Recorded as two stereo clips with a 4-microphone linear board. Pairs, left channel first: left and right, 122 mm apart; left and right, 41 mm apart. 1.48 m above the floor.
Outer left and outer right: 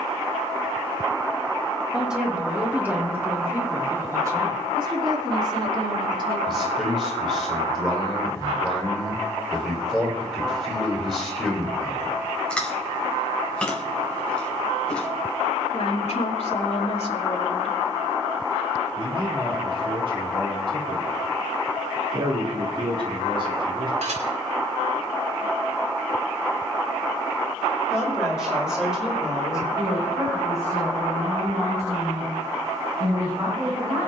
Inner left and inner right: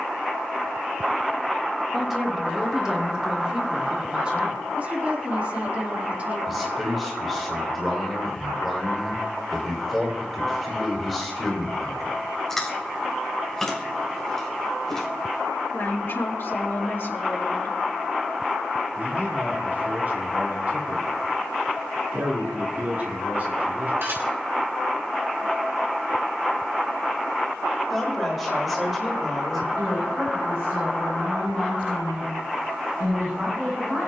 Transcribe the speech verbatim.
Altair will be done with green treatment when you reach out. Mister Bethany sat down at the table. His face was so dry and grimy that he thought he could feel his skin crackle. Lamb chops are a mess already. We need not refer to our antiquity. Harry could appeal to the voice of tradition. Bell Bradshaw's surgical ball was a perfectly still for nine nineteen, and it was roughly at the time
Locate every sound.
1.9 s a woman speaking: 5° right (ahead or behind), 3.5 m; by 4.6 s 30° right (ahead or behind), 3.5 m
4.8 s a woman speaking: 40° right (ahead or behind), 4 m
6.5 s a man speaking: centre (ahead or behind), 6.5 m
12.5 s chewing: 10° left (ahead or behind), 2.5 m
15.7 s a woman speaking: 60° left (ahead or behind), 3 m
18.9 s a man speaking: 45° right (ahead or behind), 4 m
24.0 s dishes clattering: 70° right (ahead or behind), 5 m
27.9 s a woman speaking: 5° right (ahead or behind), 5 m
29.8 s a woman speaking: 30° right (ahead or behind), 7.5 m